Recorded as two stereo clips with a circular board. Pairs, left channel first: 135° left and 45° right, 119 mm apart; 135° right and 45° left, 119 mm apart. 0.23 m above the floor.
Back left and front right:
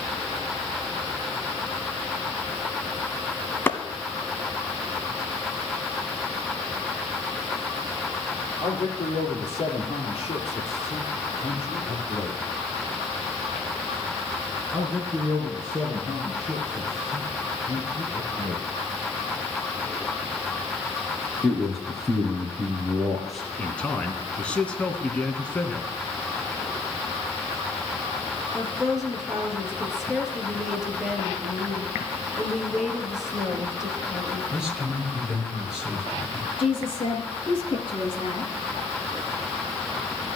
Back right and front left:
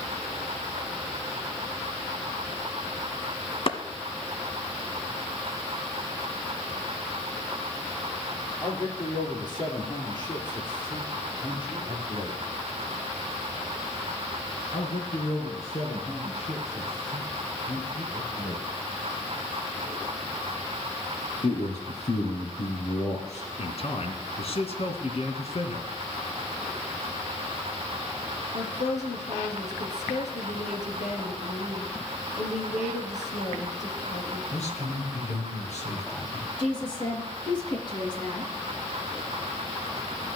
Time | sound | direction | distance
3.7 | a clap | 155° right | 1.2 m
8.6 | a man speaking | 175° left | 4.5 m
14.7 | a man speaking | 125° right | 3.5 m
21.4 | a man speaking | 135° right | 3.5 m
23.6 | a man speaking | 145° right | 2 m
28.5 | a woman speaking | 130° right | 4 m
34.5 | a man speaking | 130° right | 5 m
36.6 | a woman speaking | 175° left | 4 m